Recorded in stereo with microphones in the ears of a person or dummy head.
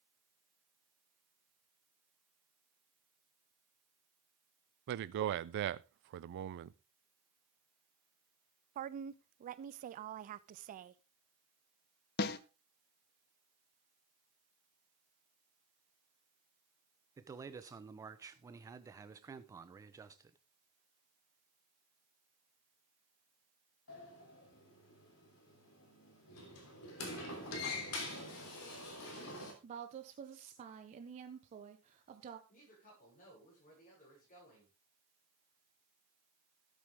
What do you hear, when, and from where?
4.9 s a man speaking: 55° right (ahead or behind), 0.6 m
8.8 s a woman speaking: 45° right (ahead or behind), 0.7 m
12.2 s a snare drum: 55° left (ahead or behind), 0.7 m
17.2 s a man speaking: 15° right (ahead or behind), 1.0 m
23.9 s a sliding door: 75° left (ahead or behind), 3 m
29.6 s a woman speaking: 40° right (ahead or behind), 1.3 m
32.5 s a woman speaking: 45° left (ahead or behind), 7.5 m